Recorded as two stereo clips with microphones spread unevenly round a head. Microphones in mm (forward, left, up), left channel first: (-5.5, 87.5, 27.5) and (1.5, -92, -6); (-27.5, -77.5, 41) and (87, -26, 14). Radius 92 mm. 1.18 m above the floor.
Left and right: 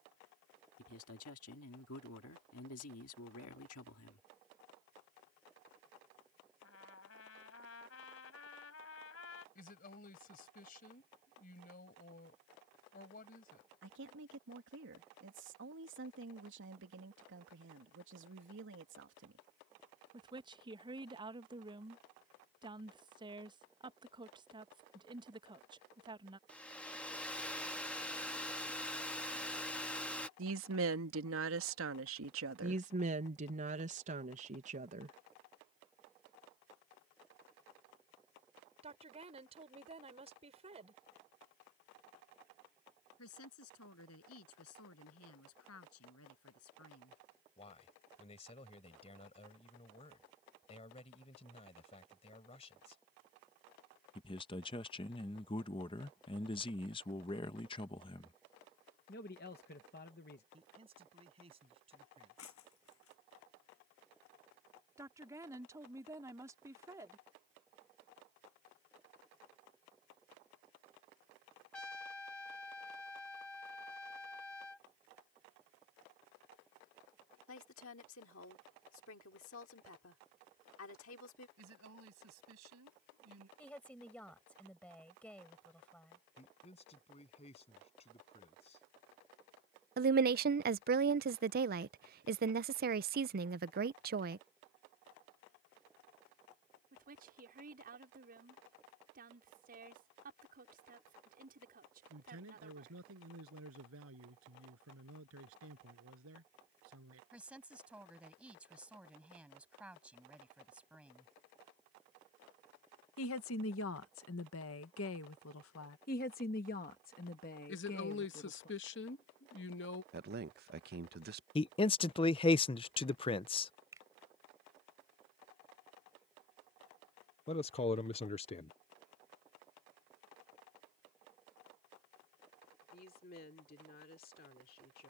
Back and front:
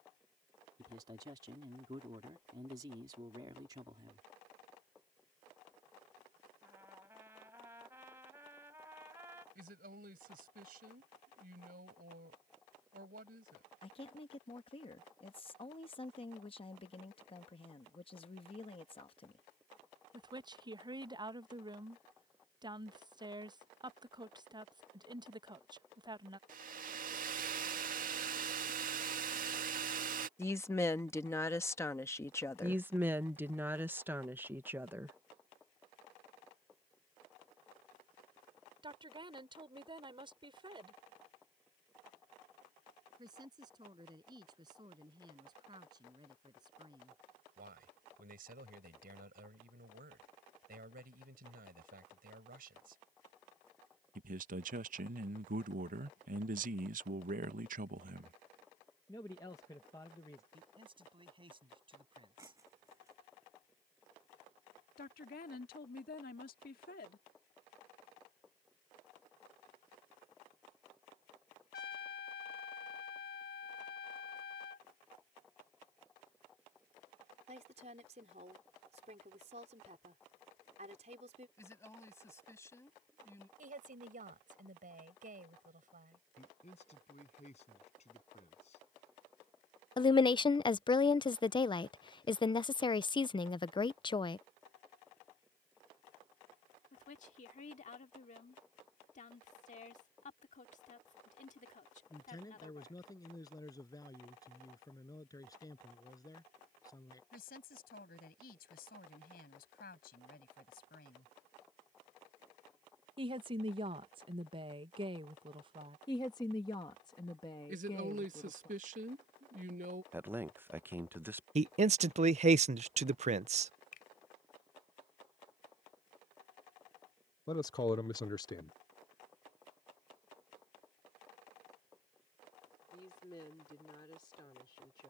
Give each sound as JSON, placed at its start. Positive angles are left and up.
{"t": 0.8, "sound": "a man speaking", "azimuth_deg": 90}
{"t": 6.6, "sound": "a trumpet", "azimuth_deg": 105}
{"t": 9.6, "sound": "a woman speaking", "azimuth_deg": 50}
{"t": 13.8, "sound": "a woman speaking", "azimuth_deg": -110}
{"t": 20.1, "sound": "a woman speaking", "azimuth_deg": -25}
{"t": 26.5, "sound": "a hair dryer", "azimuth_deg": 15}
{"t": 30.4, "sound": "a woman speaking", "azimuth_deg": -85}
{"t": 32.6, "sound": "a woman speaking", "azimuth_deg": -45}
{"t": 38.8, "sound": "a woman speaking", "azimuth_deg": -30}
{"t": 43.2, "sound": "a woman speaking", "azimuth_deg": 90}
{"t": 47.6, "sound": "a man speaking", "azimuth_deg": 35}
{"t": 54.1, "sound": "a man speaking", "azimuth_deg": 25}
{"t": 59.1, "sound": "a man speaking", "azimuth_deg": 130}
{"t": 60.5, "sound": "a man speaking", "azimuth_deg": -25}
{"t": 62.4, "sound": "breaking glass", "azimuth_deg": 100}
{"t": 65.0, "sound": "a woman speaking", "azimuth_deg": -165}
{"t": 71.7, "sound": "a trumpet", "azimuth_deg": 175}
{"t": 77.5, "sound": "a woman speaking", "azimuth_deg": 75}
{"t": 81.6, "sound": "a woman speaking", "azimuth_deg": -90}
{"t": 83.6, "sound": "a woman speaking", "azimuth_deg": 10}
{"t": 86.4, "sound": "a man speaking", "azimuth_deg": 150}
{"t": 90.0, "sound": "a woman speaking", "azimuth_deg": -100}
{"t": 96.9, "sound": "a woman speaking", "azimuth_deg": -130}
{"t": 102.1, "sound": "a man speaking", "azimuth_deg": -95}
{"t": 107.3, "sound": "a woman speaking", "azimuth_deg": -175}
{"t": 113.2, "sound": "a woman speaking", "azimuth_deg": 75}
{"t": 116.1, "sound": "a woman speaking", "azimuth_deg": 135}
{"t": 117.7, "sound": "a woman speaking", "azimuth_deg": 65}
{"t": 120.1, "sound": "a man speaking", "azimuth_deg": -50}
{"t": 121.5, "sound": "a man speaking", "azimuth_deg": 25}
{"t": 123.9, "sound": "a finger snap", "azimuth_deg": -165}
{"t": 127.5, "sound": "a man speaking", "azimuth_deg": 145}
{"t": 132.9, "sound": "a woman speaking", "azimuth_deg": 135}